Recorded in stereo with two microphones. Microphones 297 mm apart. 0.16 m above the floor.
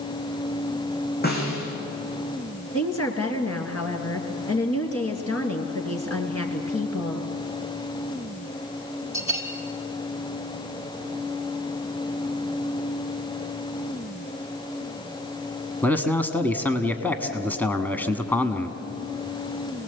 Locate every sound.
1.2 s a snare drum: 30° left (ahead or behind), 8 m
2.7 s a woman speaking: 55° left (ahead or behind), 2.5 m
9.1 s a bell: 45° left (ahead or behind), 2 m
15.8 s a man speaking: 5° left (ahead or behind), 1.0 m